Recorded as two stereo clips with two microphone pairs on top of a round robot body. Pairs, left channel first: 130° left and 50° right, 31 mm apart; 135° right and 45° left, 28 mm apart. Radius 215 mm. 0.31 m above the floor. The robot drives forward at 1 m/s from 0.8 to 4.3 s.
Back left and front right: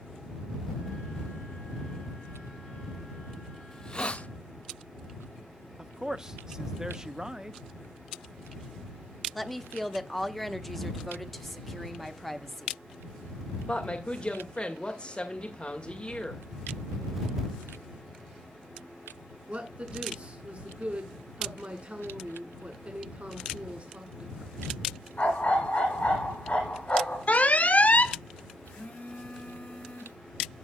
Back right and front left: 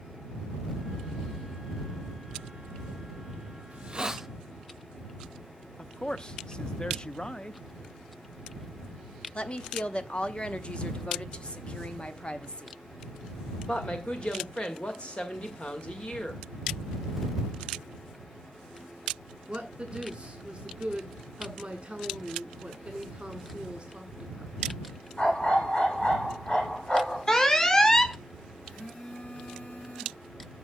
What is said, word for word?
Of course, since there she rides. Let me feel that all your energies are devoted to securing my privacy. But my good young friend, what's seventy pounds a year? What the deuce was the good of my telling you what any Tom Fool's talking about?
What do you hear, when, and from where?
3.7 s a hiss: 65° left, 0.8 m; by 4.3 s 125° left, 0.8 m
5.8 s a man speaking: 115° right, 1.0 m
9.3 s a woman speaking: 150° right, 1.5 m
13.7 s a woman speaking: straight behind, 2 m
19.5 s a woman speaking: straight ahead, 2 m
25.2 s a dog barking: 175° left, 9.5 m
27.3 s an alarm: 150° left, 1.3 m
28.6 s a phone buzzing: 155° left, 7.5 m